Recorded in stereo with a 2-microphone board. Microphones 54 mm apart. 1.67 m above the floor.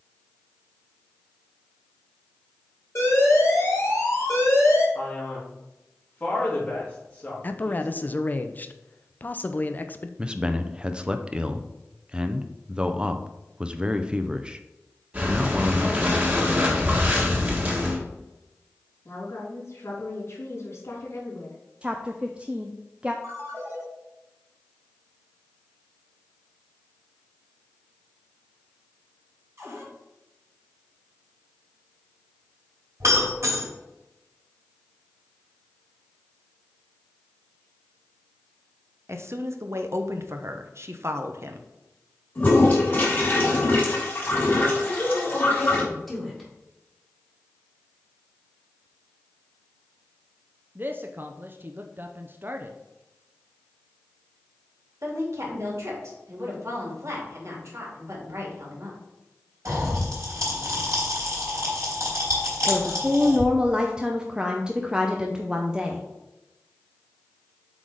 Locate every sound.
3.0 s an alarm: 55° left (ahead or behind), 3.5 m
5.0 s a man speaking: 25° left (ahead or behind), 3 m
7.4 s a man speaking: 35° left (ahead or behind), 0.6 m
10.2 s a man speaking: 20° right (ahead or behind), 0.5 m
15.1 s breathing: 30° right (ahead or behind), 1.7 m
19.1 s a woman speaking: 50° left (ahead or behind), 3 m
21.8 s a woman speaking: 20° right (ahead or behind), 0.6 m
23.2 s a ringtone: 60° right (ahead or behind), 1.6 m
29.6 s a cupboard door: 60° right (ahead or behind), 3 m
33.0 s breaking glass: 65° right (ahead or behind), 3 m
39.1 s a woman speaking: 55° right (ahead or behind), 0.8 m
42.4 s a toilet flushing: 35° left (ahead or behind), 4 m
44.8 s a woman speaking: 5° left (ahead or behind), 2.5 m
50.8 s a man speaking: 40° right (ahead or behind), 0.6 m
55.0 s a woman speaking: 65° right (ahead or behind), 2.5 m
59.6 s a pop: 65° right (ahead or behind), 4 m
62.7 s a woman speaking: 15° right (ahead or behind), 0.7 m